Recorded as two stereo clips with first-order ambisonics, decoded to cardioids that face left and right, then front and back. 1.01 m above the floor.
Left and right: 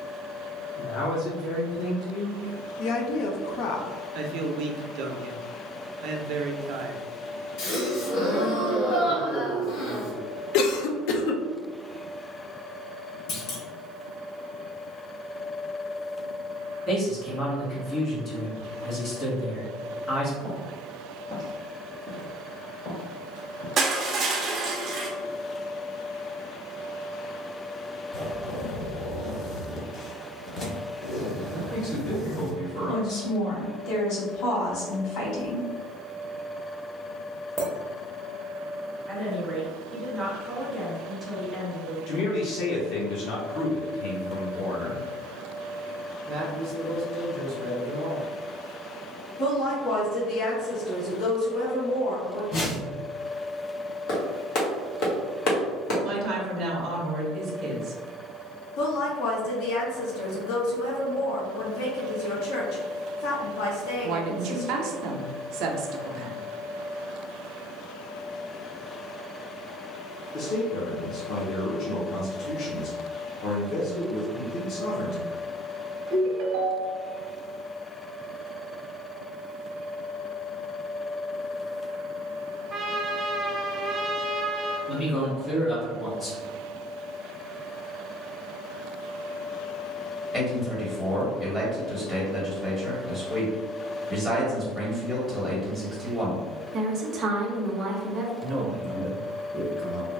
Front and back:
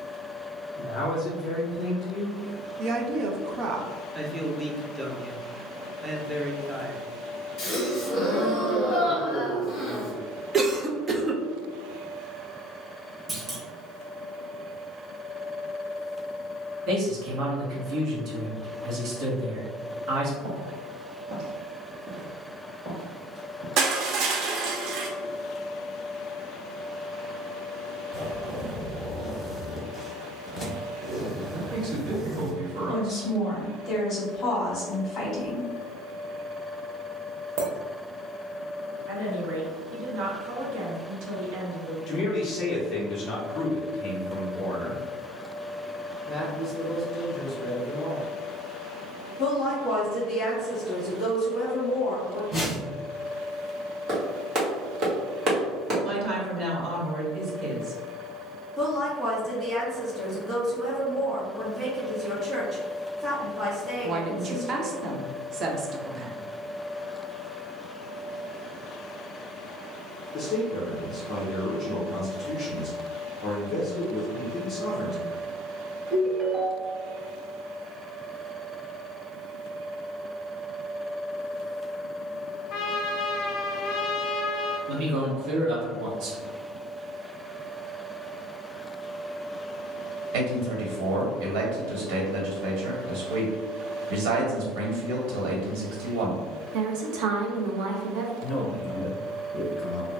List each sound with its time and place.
0.8 s a man speaking: 50° left, 1.8 m
2.8 s a woman speaking: 125° left, 0.6 m
4.1 s a man speaking: 95° right, 0.6 m
7.6 s a gasp: 60° left, 1.8 m
10.5 s a cough: 110° left, 0.6 m
13.3 s a clunk: 110° left, 0.7 m
16.9 s a man speaking: 140° left, 1.4 m
20.4 s footsteps: 175° right, 1.4 m; by 23.7 s 110° left, 2 m
23.8 s crushing: 150° right, 0.7 m
28.1 s a zipper: 75° left, 0.9 m
31.5 s a man speaking: 135° left, 1.6 m
32.9 s a woman speaking: 65° left, 1.8 m
37.6 s a clink: 170° right, 1.0 m
39.1 s a woman speaking: straight behind, 1.6 m
42.1 s a man speaking: 60° left, 0.7 m
46.3 s a man speaking: 90° right, 0.9 m
49.4 s a woman speaking: 45° left, 1.3 m
52.5 s a whoosh: 85° left, 1.5 m
54.1 s a clap: 120° left, 1.6 m
56.0 s a woman speaking: 145° right, 0.9 m
58.8 s a woman speaking: 105° left, 1.3 m
64.0 s a woman speaking: 125° right, 0.7 m
70.3 s a man speaking: 65° left, 0.8 m
76.1 s a ringtone: 100° right, 0.9 m
82.7 s a trumpet: 15° right, 0.6 m
84.9 s a man speaking: 165° left, 1.0 m
90.3 s a man speaking: 175° left, 1.6 m
96.7 s a woman speaking: 155° right, 0.7 m
98.4 s a man speaking: 15° right, 0.6 m